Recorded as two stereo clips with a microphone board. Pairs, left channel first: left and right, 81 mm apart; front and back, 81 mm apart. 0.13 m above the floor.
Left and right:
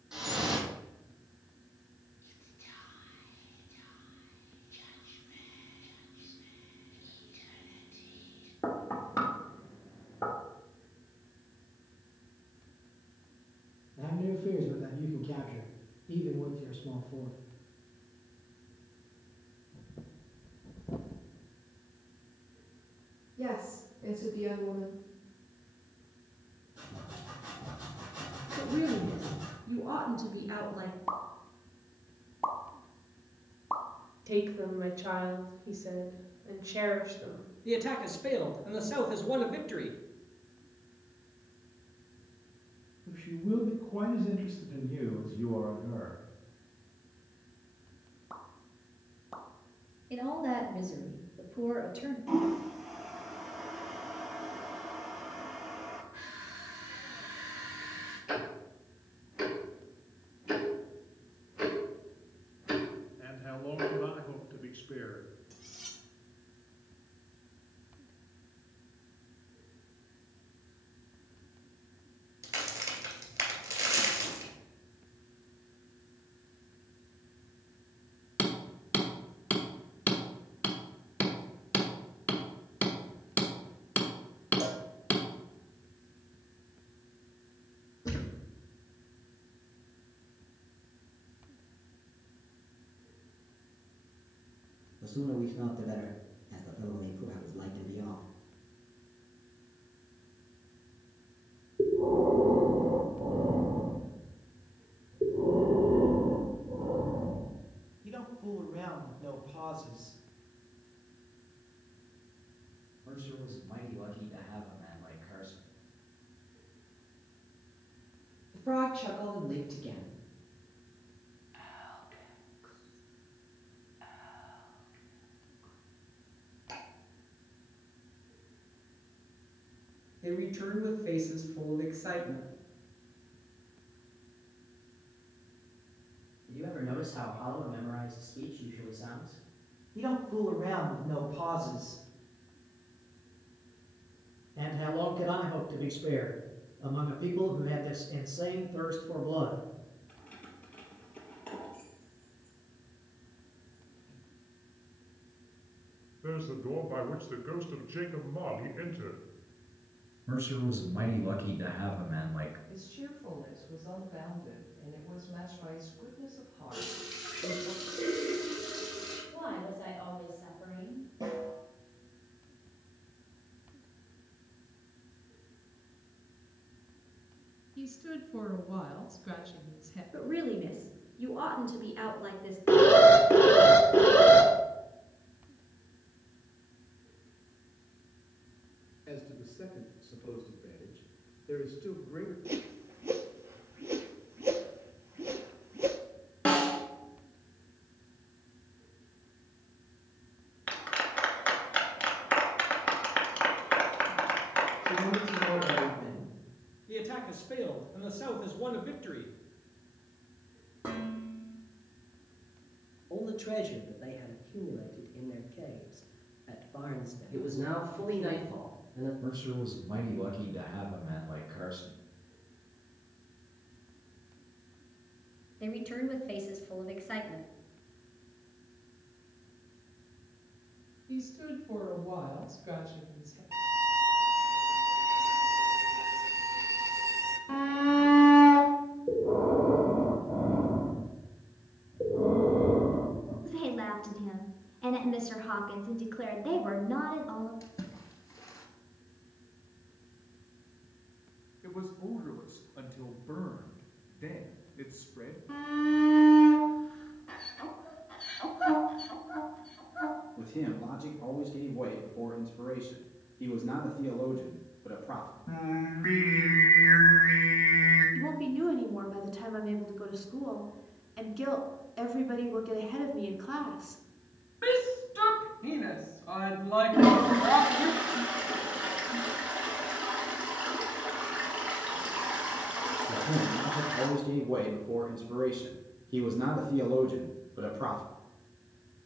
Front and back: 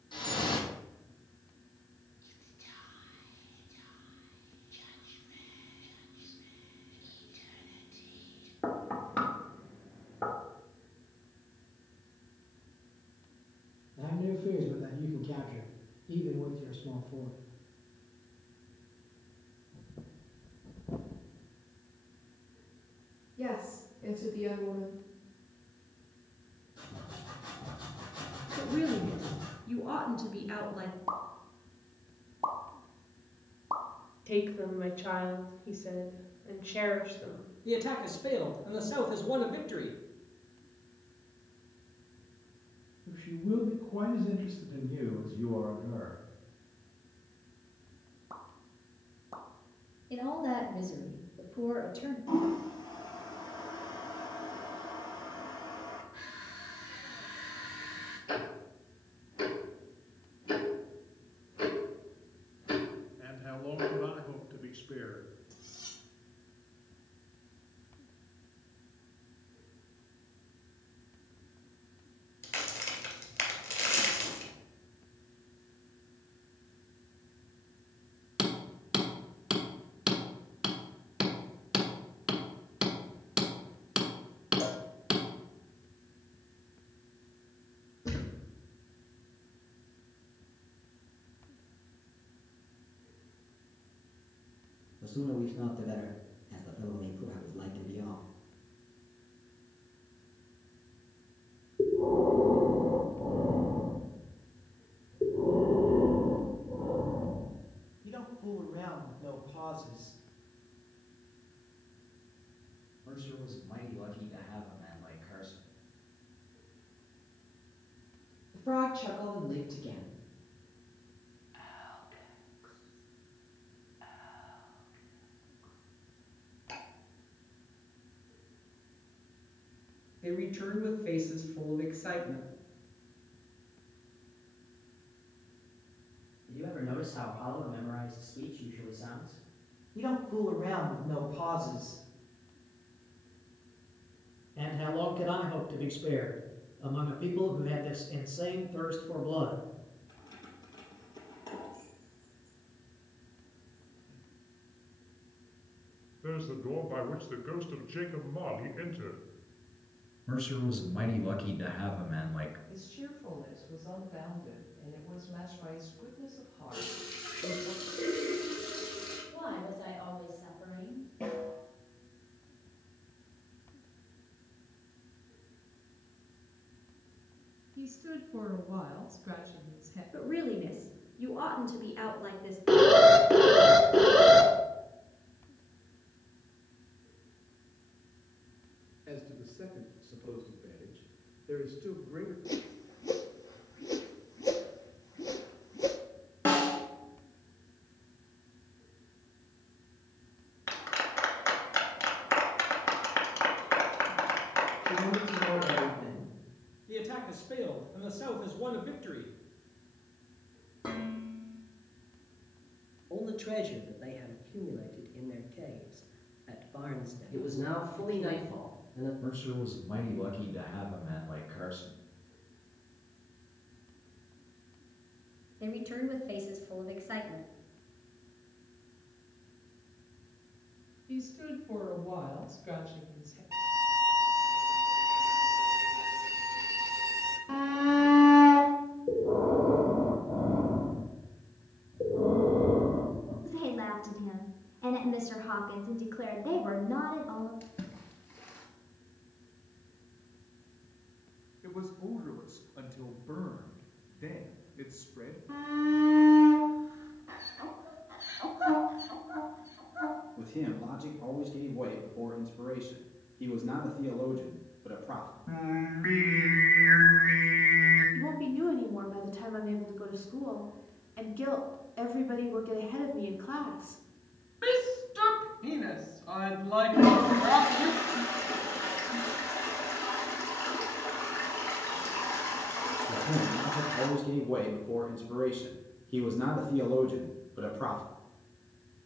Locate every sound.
0.1 s dripping: 5° right, 1.6 m
2.2 s whispering: 45° left, 1.7 m
8.6 s knocking: 60° left, 1.9 m
14.0 s a man speaking: 20° left, 2.5 m
19.7 s breathing: 55° left, 0.7 m
23.4 s a woman speaking: 60° right, 2.0 m
26.8 s sawing: 25° right, 4 m
28.6 s a woman speaking: 75° right, 2 m
31.1 s a pop: 155° left, 1.1 m
34.3 s a woman speaking: 55° right, 1.8 m
37.6 s a man speaking: straight ahead, 2.0 m
43.1 s a man speaking: straight ahead, 2.5 m
48.3 s a pop: 175° right, 0.9 m
50.1 s a woman speaking: 20° right, 2.5 m
52.3 s a toilet flushing: 5° right, 1.1 m
56.1 s crushing: 25° right, 3 m
58.3 s ticking: 10° right, 2.5 m
63.2 s a man speaking: 55° left, 1.4 m
65.5 s cutlery clinking: straight ahead, 1.6 m
72.4 s a crack: 50° right, 2 m
78.4 s hammering: 115° left, 1.2 m
84.6 s a cowbell: 55° right, 0.8 m
88.0 s a thud: 45° left, 1.9 m
95.0 s a man speaking: 65° right, 3.5 m
101.8 s breathing: 50° right, 1.9 m
108.0 s a man speaking: 10° right, 2.5 m
113.0 s a man speaking: 30° right, 4 m
118.5 s a woman speaking: straight ahead, 2 m
121.5 s whispering: 30° right, 3 m
126.7 s ticking: 65° right, 3 m
130.2 s a woman speaking: 60° right, 2.5 m
136.5 s a man speaking: 20° right, 3.5 m
139.9 s a man speaking: 25° right, 4 m
144.6 s a man speaking: 65° right, 3 m
150.1 s keys jangling: 20° left, 2 m
156.2 s a man speaking: 60° right, 1.3 m
160.3 s a man speaking: 80° right, 1.5 m
162.7 s a woman speaking: 50° right, 4 m
166.7 s a running tap: straight ahead, 3 m
169.3 s a woman speaking: 30° left, 3 m
171.2 s a snare drum: 70° right, 3.5 m
177.8 s a woman speaking: 170° left, 1.2 m
180.1 s a woman speaking: 35° right, 1.8 m
182.7 s an alarm: 95° left, 1.1 m
189.1 s a man speaking: 115° left, 1.4 m
192.4 s a whoosh: 35° right, 0.5 m
196.4 s a snare drum: 30° left, 1.5 m
200.7 s a clap: 30° left, 1.5 m
204.8 s a woman speaking: 30° right, 3.5 m
206.9 s a man speaking: 35° left, 2.5 m
210.8 s dishes clattering: 30° right, 3 m
213.1 s a man speaking: 80° left, 1.6 m
217.3 s a man speaking: 40° right, 1.8 m
219.2 s a man speaking: 60° right, 3.5 m
225.6 s a woman speaking: 145° left, 1.3 m
231.1 s a woman speaking: 55° right, 2.5 m
233.5 s a violin: 135° right, 0.6 m
237.5 s a shout: 120° left, 1.5 m
239.1 s breathing: 10° left, 2 m
243.4 s a woman speaking: 15° left, 1.3 m
247.6 s a splash: 60° left, 1.3 m
251.6 s a man speaking: 40° left, 1.4 m
255.5 s a shout: 155° left, 1.3 m
260.4 s a man speaking: 40° left, 1.9 m
265.5 s singing: 70° left, 1.8 m
268.1 s a woman speaking: 5° right, 1.4 m
274.6 s a shout: 75° left, 1.2 m
276.9 s a toilet flushing: 25° right, 1.5 m
283.1 s a man speaking: 65° right, 3.5 m